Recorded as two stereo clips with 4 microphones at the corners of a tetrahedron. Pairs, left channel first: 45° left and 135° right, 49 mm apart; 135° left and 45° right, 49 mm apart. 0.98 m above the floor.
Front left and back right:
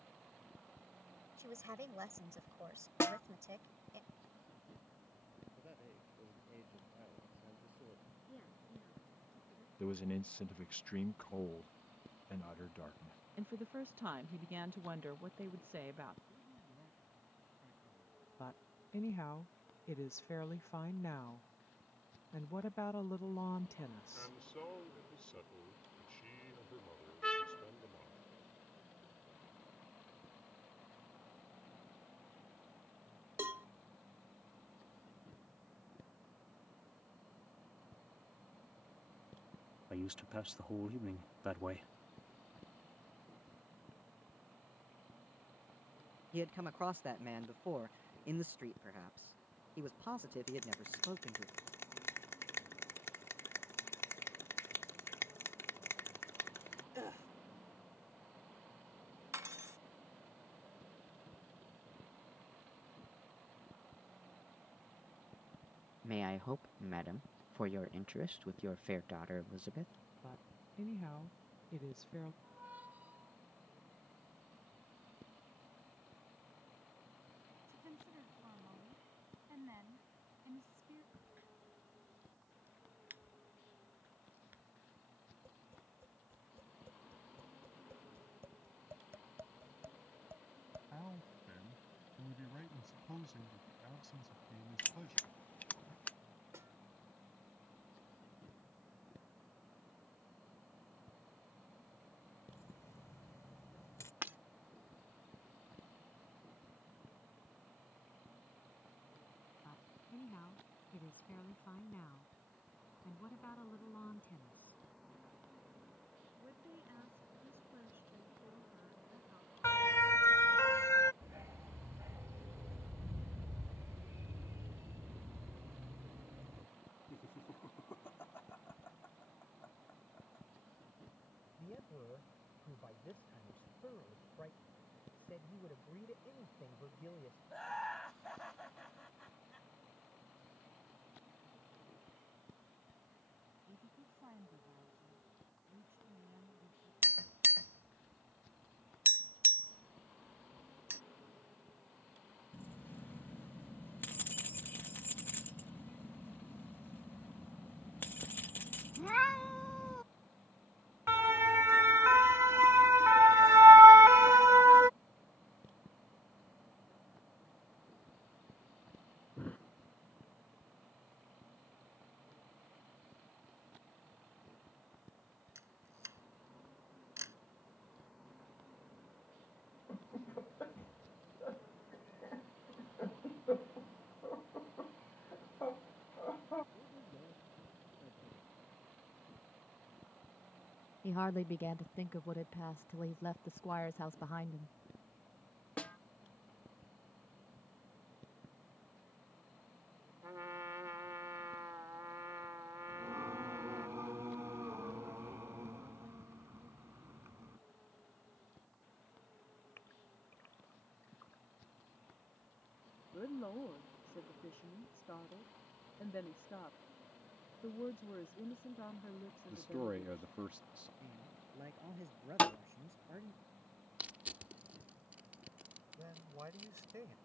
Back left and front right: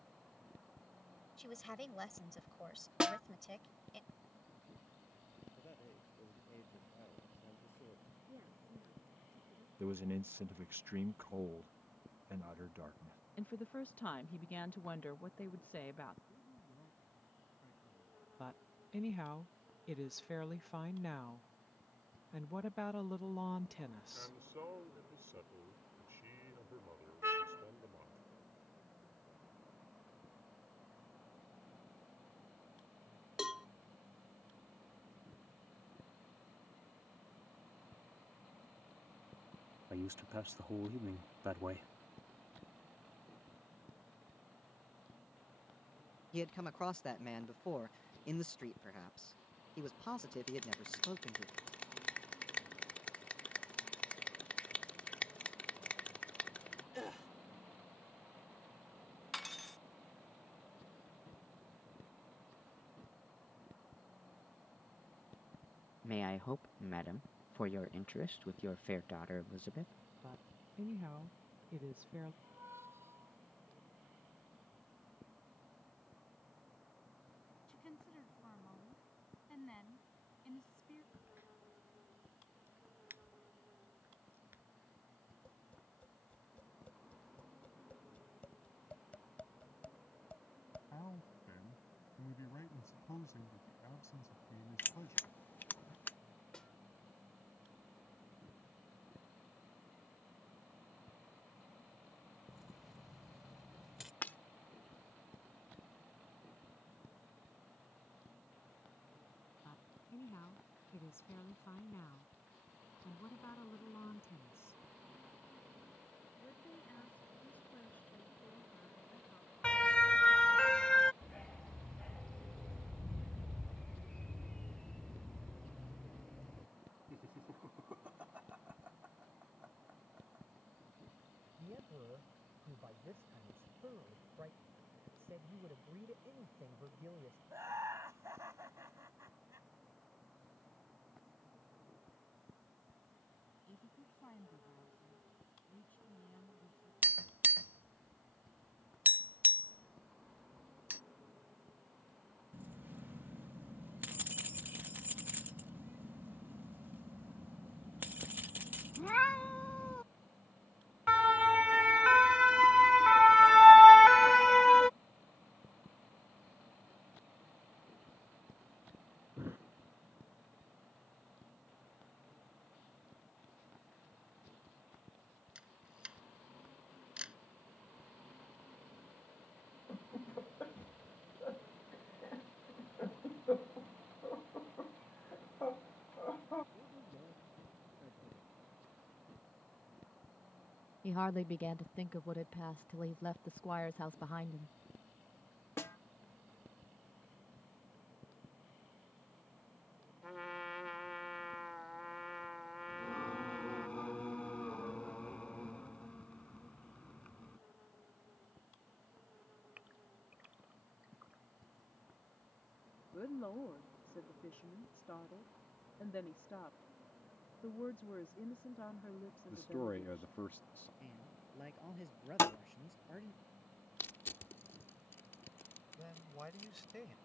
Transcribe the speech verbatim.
She was having lessons, of course, arithmetic. And for that age, there was an age of violence and disorder. Yeah, yeah. There was an instant of extreme cold and utter darkness. And for the first time, he began to wonder what they would say about it. But anyhow, it is fairly fine now. And what about a little lawn tennis? And so it was settled that she and her mother would spend the month. I used to pass the whole evening that way. He had come across that man before, in the street perhaps. He was positive he had never spoken to him. May I hope, madam, for your interest with your fair daughter Elizabeth? But anyhow, it is fair. She considered for a moment, and then, in a spirit... How, then, can we be right in supposing that the absence of pain is pleasure? But anyhow, it is fairly fine now. And what about a little lawn tennis? Would they ask this question for her without... The Emperor, who by this time was thoroughly frightened, said he would agree to anything Virgilius... If he could find the Wouter, which man would he... He hardly began to think of what had passed till he had left the squire's house behind him. "Good Lord," said the fisherman, startled, and then he stopped. The words were as innocent on her lips as the story of the first song. And, like all his brother Russians, ardent... Then why do you stay?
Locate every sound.
1.4 s a woman speaking: 140° right
3.0 s a snare drum: 25° left
5.6 s a man speaking: 170° left
8.3 s a woman speaking: 25° right
9.8 s a man speaking: 10° right
13.4 s a woman speaking: 175° right
16.3 s a man speaking: 160° left
18.4 s a woman speaking: 45° left
24.1 s a man speaking: 20° right
27.2 s a trumpet: 25° right
33.4 s a cowbell: 120° right
39.9 s a man speaking: 60° right
46.3 s a man speaking: 160° right
50.5 s a finger snap: 75° left
56.9 s a gasp: 130° right
59.3 s cutlery clinking: 140° right
66.0 s a man speaking: 175° left
70.2 s a woman speaking: 25° right
72.4 s a squeak: 75° right
77.7 s a woman speaking: 150° right
81.1 s a crack: 85° right
85.5 s tapping: 165° right
90.9 s a man speaking: 140° left
94.8 s crushing: 95° left
96.5 s a snare drum: 155° right
102.5 s keys jangling: 35° left
104.2 s breaking glass: 175° right
109.6 s a woman speaking: 100° left
116.4 s a woman speaking: 170° right
119.6 s a siren: 65° left; by 121.1 s 60° left
121.2 s a dog barking: 150° right
127.1 s laughter: 10° left
131.6 s a man speaking: 10° right
137.5 s laughter: 30° right
143.7 s a woman speaking: 170° right
147.0 s tapping: 95° right
152.5 s keys jangling: straight ahead
159.0 s a cat meowing: 110° left
161.1 s a siren: 105° right; by 164.9 s 150° right
169.4 s a thud: 10° right
175.6 s a camera shutter: 115° right
179.9 s laughter: 85° left
186.7 s a man speaking: 15° left
191.0 s a woman speaking: 80° left
195.8 s a snare drum: 105° left
200.2 s a trumpet: 135° right
202.9 s singing: 160° right
209.8 s a gasp: 15° left
213.1 s a woman speaking: 85° left
219.5 s a man speaking: 175° left
221.0 s a man speaking: 135° right
222.4 s a thud: 110° left
224.0 s crushing: 170° left
226.0 s a man speaking: 135° right